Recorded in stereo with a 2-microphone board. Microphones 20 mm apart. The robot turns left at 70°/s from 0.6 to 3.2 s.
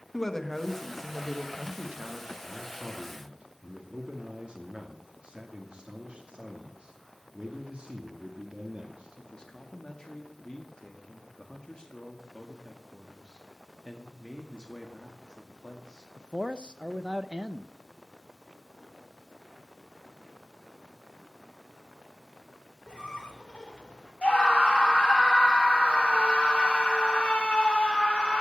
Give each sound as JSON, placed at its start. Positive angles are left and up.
{"t": 0.1, "sound": "a woman speaking", "azimuth_deg": 25, "distance_m": 1.7}
{"t": 2.4, "sound": "a man speaking", "azimuth_deg": -10, "distance_m": 2.5}
{"t": 9.2, "sound": "a man speaking", "side_deg": 45, "distance_m": 2.0}
{"t": 16.2, "sound": "a man speaking", "side_deg": -60, "distance_m": 0.5}
{"t": 22.9, "sound": "a squeak", "side_deg": 65, "distance_m": 3.0}
{"t": 24.2, "sound": "a scream", "side_deg": 75, "distance_m": 2.5}